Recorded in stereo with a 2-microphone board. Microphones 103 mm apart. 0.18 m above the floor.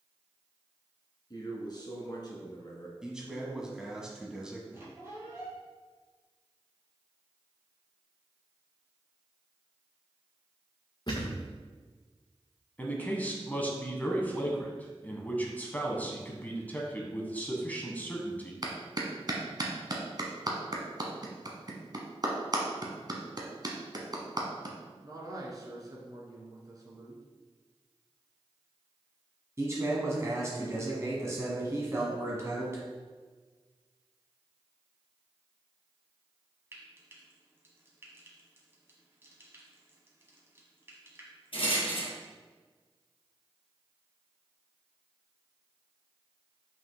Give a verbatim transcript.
Peter was so much of an American. Each man was asked to designate and the case must be very flagrant, in which its fallacy could be detected with sufficient certainty. Not I, sir, said Morgan with a salute. Each man was asked to designate the seven he felt were entitled.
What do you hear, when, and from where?
1.3 s a man speaking: 40° left (ahead or behind), 1.8 m
3.0 s a man speaking: 5° right (ahead or behind), 1.3 m
4.7 s a squeak: 25° right (ahead or behind), 2.5 m
11.1 s a thud: 40° left (ahead or behind), 1.7 m
12.8 s a man speaking: 15° left (ahead or behind), 1.1 m
18.6 s a clap: 40° right (ahead or behind), 1.0 m
25.0 s a man speaking: 35° right (ahead or behind), 1.7 m
29.6 s a man speaking: 30° right (ahead or behind), 1.3 m
36.7 s frying: 25° right (ahead or behind), 1.3 m
41.5 s a rattle: 55° left (ahead or behind), 1.8 m